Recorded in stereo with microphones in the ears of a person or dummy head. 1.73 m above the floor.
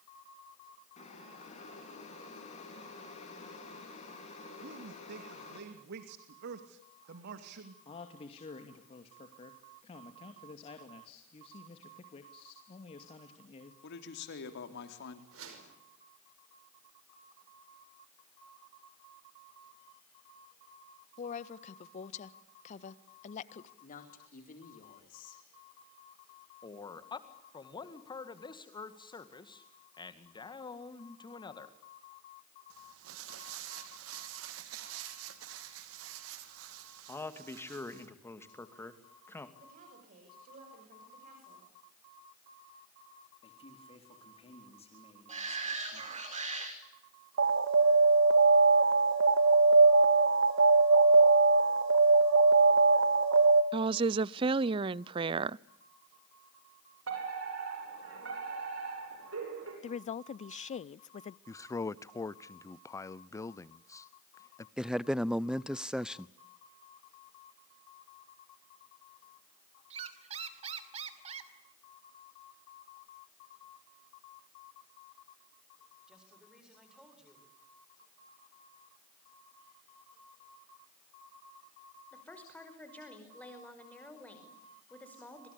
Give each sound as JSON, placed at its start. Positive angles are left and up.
{"t": 1.0, "sound": "boiling", "side_deg": 50, "distance_m": 6.0}
{"t": 4.6, "sound": "a man speaking", "side_deg": -60, "distance_m": 2.5}
{"t": 7.8, "sound": "a man speaking", "side_deg": 30, "distance_m": 2.5}
{"t": 13.8, "sound": "a woman speaking", "side_deg": 75, "distance_m": 3.5}
{"t": 15.3, "sound": "a whoosh", "side_deg": -85, "distance_m": 5.0}
{"t": 21.2, "sound": "a woman speaking", "side_deg": 35, "distance_m": 1.5}
{"t": 23.8, "sound": "a woman speaking", "side_deg": 55, "distance_m": 4.0}
{"t": 26.6, "sound": "a man speaking", "side_deg": 35, "distance_m": 2.0}
{"t": 32.7, "sound": "crumpling", "side_deg": -80, "distance_m": 2.0}
{"t": 37.1, "sound": "a man speaking", "side_deg": 20, "distance_m": 2.5}
{"t": 39.6, "sound": "a woman speaking", "side_deg": -45, "distance_m": 6.5}
{"t": 43.4, "sound": "a man speaking", "side_deg": 40, "distance_m": 4.0}
{"t": 45.3, "sound": "a shout", "side_deg": -30, "distance_m": 5.0}
{"t": 47.4, "sound": "an alarm", "side_deg": -70, "distance_m": 2.5}
{"t": 53.7, "sound": "a woman speaking", "side_deg": -35, "distance_m": 0.6}
{"t": 57.1, "sound": "a fire alarm", "side_deg": -85, "distance_m": 9.0}
{"t": 59.8, "sound": "a woman speaking", "side_deg": 45, "distance_m": 0.6}
{"t": 61.5, "sound": "a man speaking", "side_deg": 25, "distance_m": 0.8}
{"t": 64.8, "sound": "a man speaking", "side_deg": 5, "distance_m": 0.6}
{"t": 69.9, "sound": "a squeak", "side_deg": -40, "distance_m": 2.5}
{"t": 76.1, "sound": "a man speaking", "side_deg": 5, "distance_m": 7.5}
{"t": 82.1, "sound": "a woman speaking", "side_deg": 15, "distance_m": 5.5}